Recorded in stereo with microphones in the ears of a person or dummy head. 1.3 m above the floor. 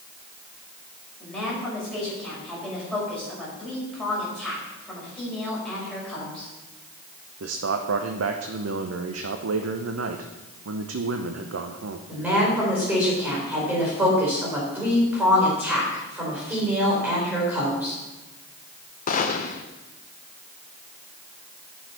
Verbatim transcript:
The man from the spaceship camp had been the focus of a three-pronged attack from a female and her cubs. This thought brought him back to the millinery shop later in the night, when the two women had gone home. The man from the spaceship camp had been the focus of a three-pronged attack from a female and her cubs.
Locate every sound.
1.2 s a woman speaking: 5° left (ahead or behind), 5 m
7.4 s a man speaking: 75° right (ahead or behind), 0.8 m
12.1 s a woman speaking: 10° right (ahead or behind), 4.5 m
19.1 s a gunshot: 45° left (ahead or behind), 0.7 m